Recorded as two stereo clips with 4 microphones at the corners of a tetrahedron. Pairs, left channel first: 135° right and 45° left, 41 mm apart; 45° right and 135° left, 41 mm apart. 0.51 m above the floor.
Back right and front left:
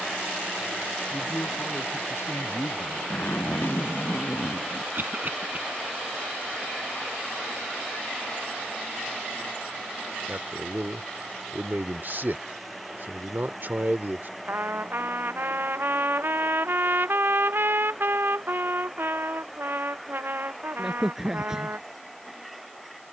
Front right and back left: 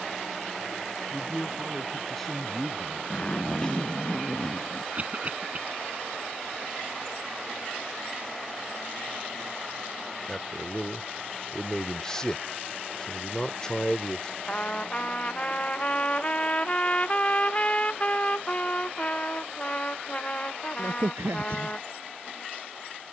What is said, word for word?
Did you follow the same After a little, it made him sick. So do not try it with knuckle cracking.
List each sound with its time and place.
1.1 s a man speaking: 130° right
3.1 s a zipper: 105° right
5.0 s a cough: 85° left
10.3 s a man speaking: 25° left
14.5 s a trumpet: 15° left
20.8 s a crack: 120° left